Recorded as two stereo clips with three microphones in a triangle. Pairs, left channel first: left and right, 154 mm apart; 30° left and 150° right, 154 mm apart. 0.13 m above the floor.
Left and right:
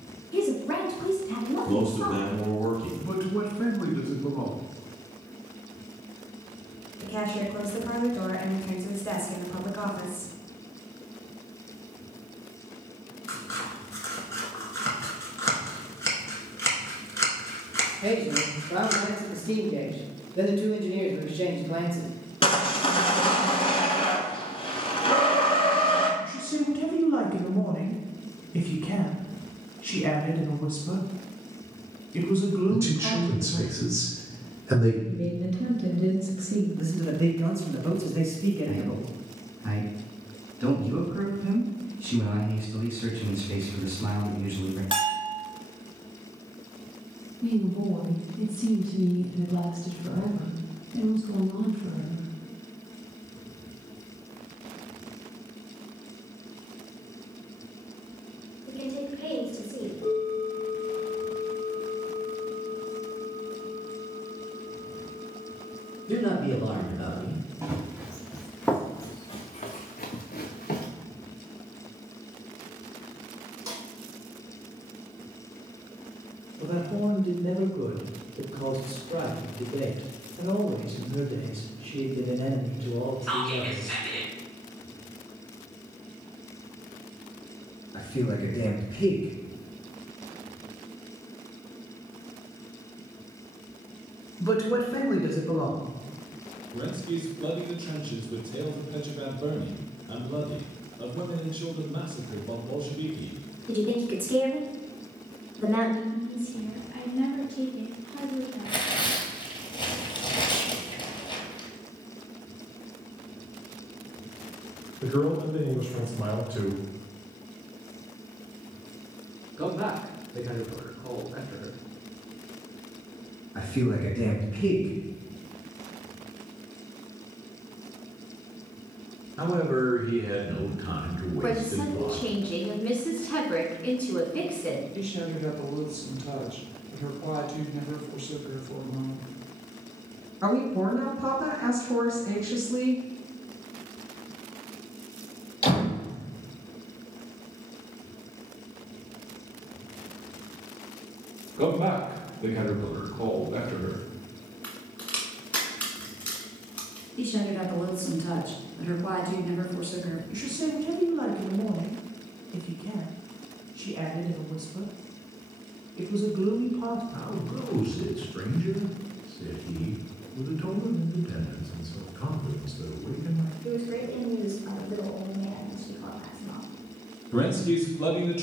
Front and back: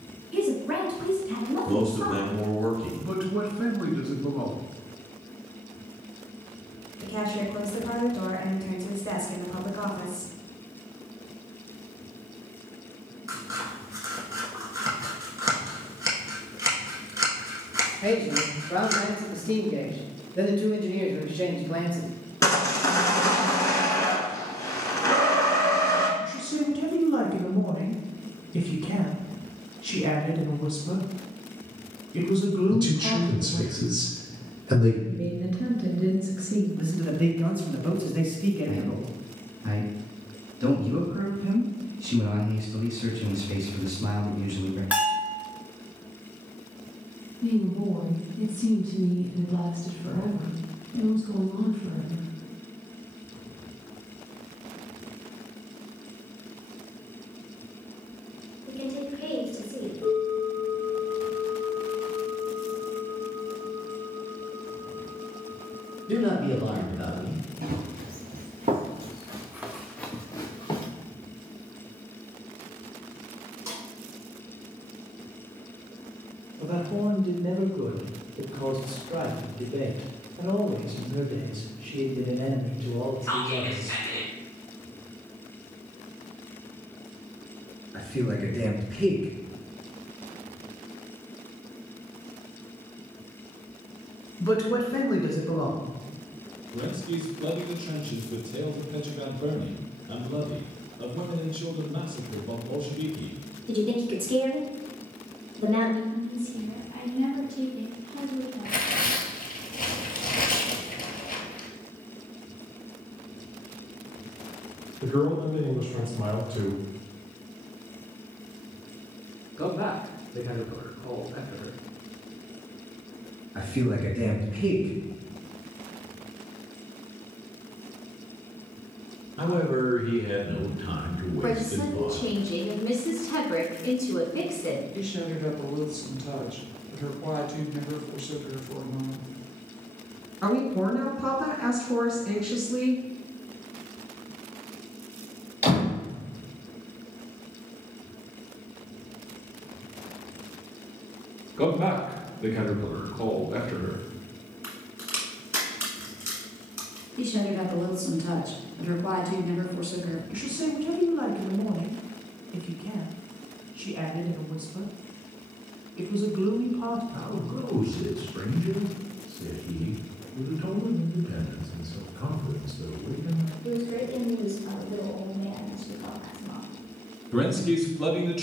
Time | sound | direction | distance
0.3 | a woman speaking | 135° left | 1.6 m
1.7 | a man speaking | 120° left | 2 m
3.0 | a man speaking | 140° left | 1.1 m
7.0 | a woman speaking | 35° left | 1.2 m
13.3 | scissors | 155° left | 1.1 m
18.0 | a man speaking | 50° right | 2.5 m
22.4 | sawing | 80° left | 0.9 m
26.2 | a woman speaking | 15° left | 1.3 m
32.7 | a man speaking | 140° right | 1.7 m
35.1 | a woman speaking | 75° right | 1.8 m
36.8 | a man speaking | 95° right | 1.2 m
38.7 | a man speaking | 140° right | 1.7 m
44.9 | a bell | 75° right | 1.0 m
47.4 | a woman speaking | 20° right | 1.9 m
58.7 | a woman speaking | 150° left | 2 m
60.0 | a bell | 120° left | 2.0 m
66.1 | a man speaking | 100° left | 1.6 m
67.6 | running footsteps | 165° right | 1.3 m
73.7 | a snare drum | 110° right | 1.3 m
76.6 | a man speaking | 115° right | 1.6 m
83.2 | whispering | 10° left | 1.0 m
87.9 | a man speaking | 120° left | 1.3 m
94.4 | a man speaking | 55° left | 1.3 m
96.7 | a man speaking | 125° right | 1.4 m
103.7 | a woman speaking | 160° right | 1.4 m
106.1 | a woman speaking | 170° left | 2 m
108.7 | tearing paper | 35° left | 0.8 m
115.0 | a man speaking | 160° right | 1.6 m
119.6 | a man speaking | 25° right | 1.2 m
123.5 | a man speaking | 155° left | 1.1 m
129.4 | a man speaking | 145° right | 1.4 m
131.4 | a woman speaking | 30° left | 1.1 m
134.9 | a woman speaking | 65° right | 1.8 m
140.4 | a woman speaking | 70° right | 1.1 m
145.6 | a door slam | 140° left | 2 m
151.6 | a man speaking | 60° right | 1.8 m
154.6 | a crack | 160° left | 1.2 m
157.2 | a woman speaking | 155° left | 1.6 m
160.3 | a woman speaking | 85° right | 1.3 m
167.1 | a man speaking | 175° left | 1.7 m
173.6 | a woman speaking | 15° left | 1.5 m
177.3 | a man speaking | 120° left | 1.0 m